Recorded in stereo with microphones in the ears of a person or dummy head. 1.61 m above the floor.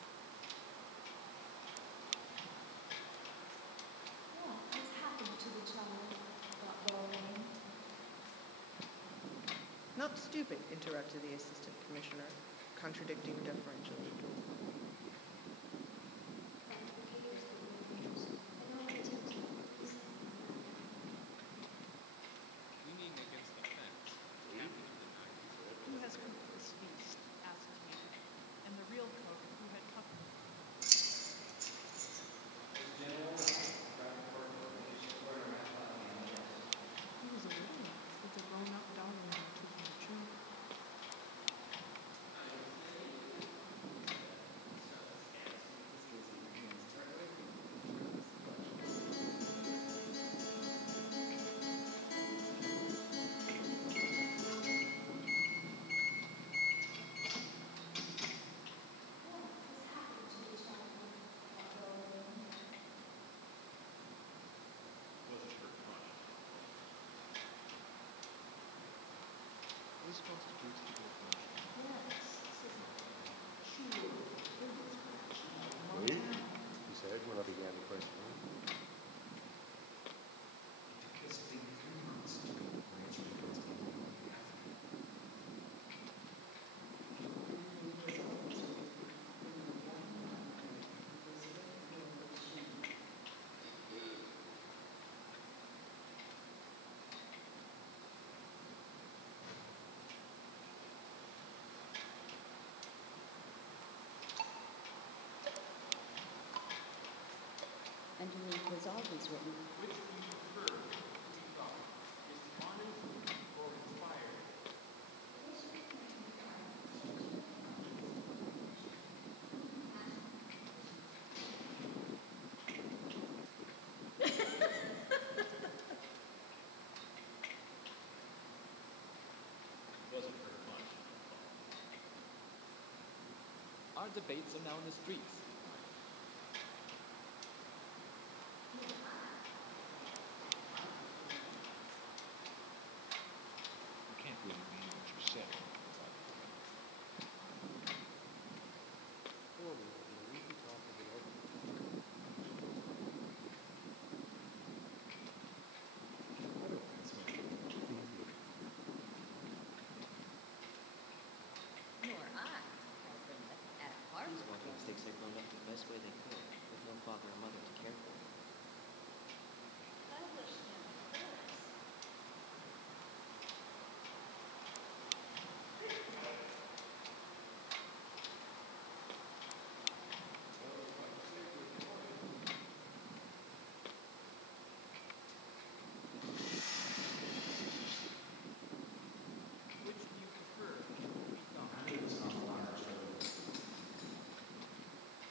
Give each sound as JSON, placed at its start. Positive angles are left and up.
{"t": 4.3, "sound": "a woman speaking", "side_deg": -45, "distance_m": 1.6}
{"t": 10.0, "sound": "a woman speaking", "side_deg": 0, "distance_m": 0.5}
{"t": 16.7, "sound": "a woman speaking", "side_deg": 75, "distance_m": 2.5}
{"t": 22.8, "sound": "a man speaking", "side_deg": 60, "distance_m": 0.5}
{"t": 24.4, "sound": "a man speaking", "side_deg": -35, "distance_m": 1.1}
{"t": 25.9, "sound": "a woman speaking", "side_deg": 70, "distance_m": 0.7}
{"t": 30.1, "sound": "scissors", "side_deg": -65, "distance_m": 1.3}
{"t": 32.7, "sound": "a man speaking", "side_deg": -50, "distance_m": 3.5}
{"t": 37.2, "sound": "a woman speaking", "side_deg": 70, "distance_m": 0.7}
{"t": 42.3, "sound": "a woman speaking", "side_deg": 85, "distance_m": 3.0}
{"t": 45.9, "sound": "a man speaking", "side_deg": -40, "distance_m": 2.0}
{"t": 48.8, "sound": "a guitar", "side_deg": 65, "distance_m": 2.5}
{"t": 53.8, "sound": "a microwave", "side_deg": 5, "distance_m": 1.6}
{"t": 59.2, "sound": "a woman speaking", "side_deg": -15, "distance_m": 4.0}
{"t": 65.1, "sound": "a man speaking", "side_deg": -65, "distance_m": 0.8}
{"t": 70.0, "sound": "a man speaking", "side_deg": -55, "distance_m": 0.5}
{"t": 71.8, "sound": "a man speaking", "side_deg": 70, "distance_m": 2.5}
{"t": 75.9, "sound": "a man speaking", "side_deg": -15, "distance_m": 0.5}
{"t": 80.9, "sound": "a man speaking", "side_deg": 80, "distance_m": 4.0}
{"t": 87.5, "sound": "a woman speaking", "side_deg": -30, "distance_m": 3.0}
{"t": 93.6, "sound": "throat clearing", "side_deg": -35, "distance_m": 2.5}
{"t": 99.4, "sound": "a whoosh", "side_deg": 65, "distance_m": 1.7}
{"t": 104.4, "sound": "ticking", "side_deg": -50, "distance_m": 0.8}
{"t": 108.2, "sound": "a woman speaking", "side_deg": 25, "distance_m": 0.8}
{"t": 109.8, "sound": "a man speaking", "side_deg": 65, "distance_m": 1.9}
{"t": 115.3, "sound": "a woman speaking", "side_deg": -85, "distance_m": 4.0}
{"t": 121.3, "sound": "a gunshot", "side_deg": 65, "distance_m": 3.5}
{"t": 124.2, "sound": "a giggle", "side_deg": 50, "distance_m": 0.6}
{"t": 130.0, "sound": "a man speaking", "side_deg": 25, "distance_m": 1.7}
{"t": 133.9, "sound": "a man speaking", "side_deg": 15, "distance_m": 0.6}
{"t": 138.7, "sound": "a woman speaking", "side_deg": -60, "distance_m": 1.5}
{"t": 144.1, "sound": "a man speaking", "side_deg": -35, "distance_m": 0.8}
{"t": 149.4, "sound": "a man speaking", "side_deg": 20, "distance_m": 0.8}
{"t": 156.6, "sound": "a man speaking", "side_deg": -40, "distance_m": 0.6}
{"t": 162.0, "sound": "a woman speaking", "side_deg": 0, "distance_m": 1.0}
{"t": 164.3, "sound": "a man speaking", "side_deg": 30, "distance_m": 0.8}
{"t": 170.1, "sound": "a woman speaking", "side_deg": -5, "distance_m": 2.0}
{"t": 175.8, "sound": "a sneeze", "side_deg": -20, "distance_m": 1.4}
{"t": 180.5, "sound": "a man speaking", "side_deg": -45, "distance_m": 3.5}
{"t": 186.2, "sound": "tearing paper", "side_deg": 35, "distance_m": 3.5}
{"t": 189.8, "sound": "a man speaking", "side_deg": 60, "distance_m": 0.7}
{"t": 191.6, "sound": "a man speaking", "side_deg": 15, "distance_m": 5.0}
{"t": 193.2, "sound": "keys jangling", "side_deg": 60, "distance_m": 1.0}